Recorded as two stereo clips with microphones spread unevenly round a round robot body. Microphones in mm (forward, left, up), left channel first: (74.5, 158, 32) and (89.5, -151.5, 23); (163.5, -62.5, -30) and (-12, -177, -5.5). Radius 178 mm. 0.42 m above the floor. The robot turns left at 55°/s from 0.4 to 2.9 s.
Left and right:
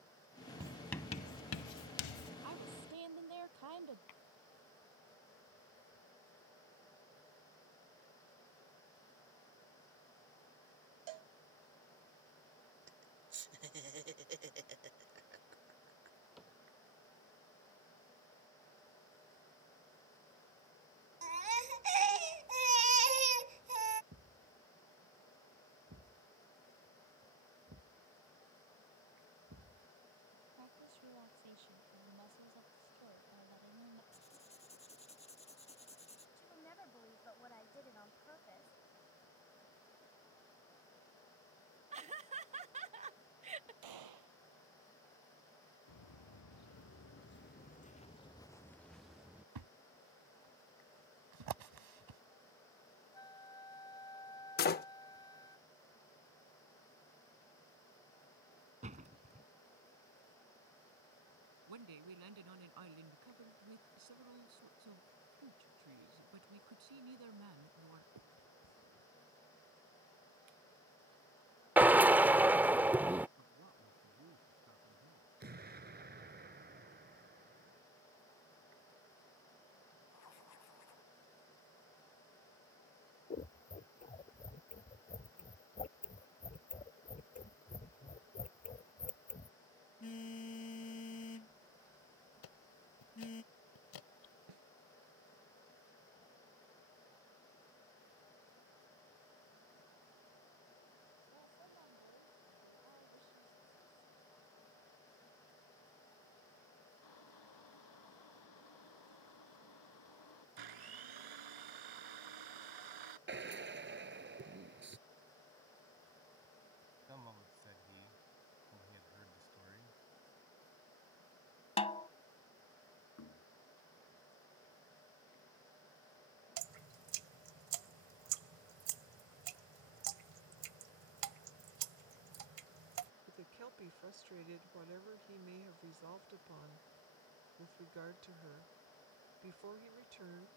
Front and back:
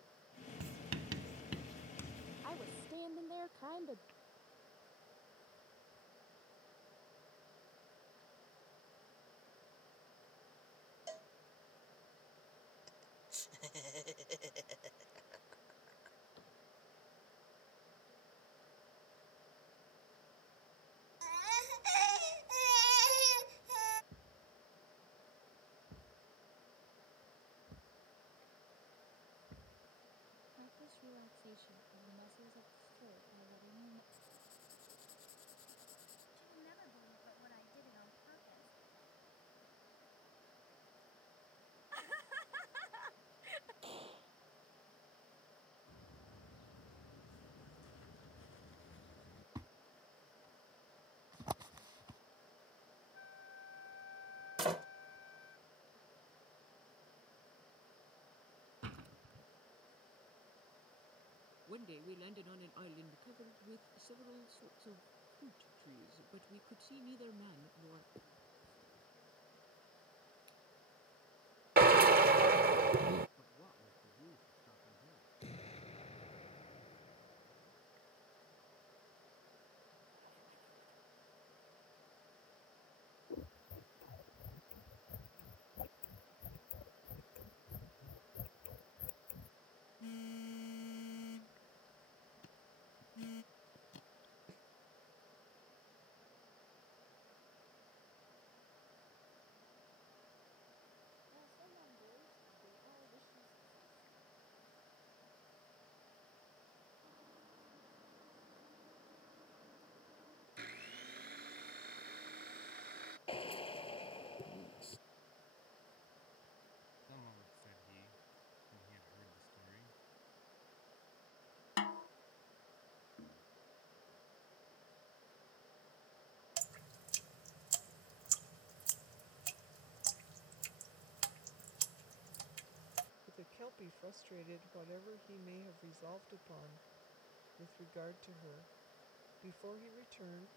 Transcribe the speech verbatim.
I was standing there kind of... Practice relaxation in the muscles of the throat by letting your mouth. She would never believe but what I did it on purpose. One day we landed on an island covered with several sorts of fruit trees, but we could see neither man nor... But what was the use of stopping here? Someone said he, when he had heard the story. But the Kelpie frustrated whatever he may have resolved upon with regard to her. Before he returned,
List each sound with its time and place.
0.6 s writing: 165° right; by 2.3 s 100° left
2.4 s a woman speaking: 50° right; by 4.0 s 75° right
4.1 s tapping: 125° left
11.1 s a cowbell: 70° right
12.9 s laughter: 50° right
16.4 s a cupboard door: 5° left
21.2 s a baby crying: 145° right
24.1 s a thud: 150° right
30.6 s a woman speaking: 105° right
34.1 s writing: 25° left
36.4 s a woman speaking: 10° left
41.9 s laughter: 70° right
43.8 s a gunshot: 85° right
45.9 s footsteps: 70° left; by 49.5 s straight ahead
49.5 s a thud: 75° right
53.1 s a flute: 15° left
54.6 s a door slam: 140° left
58.8 s a door slam: 160° right
61.7 s a woman speaking: 85° right
68.2 s a finger snap: 75° right
71.8 s a drill: 165° right
73.4 s a man speaking: 45° right
75.4 s an explosion: 30° right
80.1 s writing: 140° left
83.3 s scissors: 25° left
90.0 s a phone buzzing: 25° left
92.4 s ticking: 85° left
94.5 s a snare drum: 100° right
101.3 s a woman speaking: 95° right
107.0 s boiling: 135° left
110.6 s a blender: 105° right
113.3 s a drill: 30° right
117.1 s a man speaking: 10° right
121.8 s a snare drum: 20° left
123.2 s knocking: 60° left
126.6 s dripping: 130° right
133.3 s a woman speaking: 95° right